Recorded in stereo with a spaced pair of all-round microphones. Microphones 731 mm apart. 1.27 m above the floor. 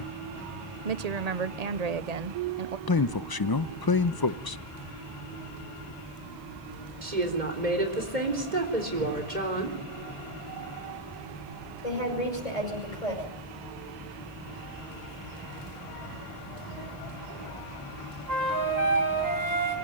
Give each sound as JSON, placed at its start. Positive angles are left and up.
{"t": 0.8, "sound": "a woman speaking", "side_deg": -60, "distance_m": 0.8}
{"t": 2.9, "sound": "a man speaking", "side_deg": 30, "distance_m": 0.7}
{"t": 7.0, "sound": "a woman speaking", "side_deg": -80, "distance_m": 4.0}
{"t": 11.8, "sound": "a woman speaking", "side_deg": 55, "distance_m": 5.5}
{"t": 18.3, "sound": "a flute", "side_deg": -60, "distance_m": 3.5}